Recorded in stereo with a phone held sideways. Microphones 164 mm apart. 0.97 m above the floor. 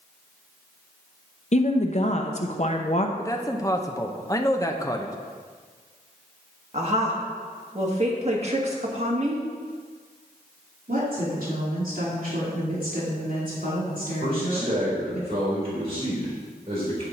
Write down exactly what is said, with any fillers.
Even the gods required water. That's impossible. I know that cottage. Aha! Will fate play tricks upon me? What? Said the gentleman, stopping short in the midst of an immense funnel and staring. First staggered and fell into a seat as the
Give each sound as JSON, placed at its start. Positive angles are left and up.
{"t": 1.5, "sound": "a woman speaking", "side_deg": 45, "distance_m": 0.8}
{"t": 3.2, "sound": "a man speaking", "side_deg": 20, "distance_m": 0.8}
{"t": 6.7, "sound": "a woman speaking", "side_deg": -45, "distance_m": 1.7}
{"t": 10.9, "sound": "a woman speaking", "side_deg": -65, "distance_m": 3.0}
{"t": 14.2, "sound": "a man speaking", "side_deg": -40, "distance_m": 3.5}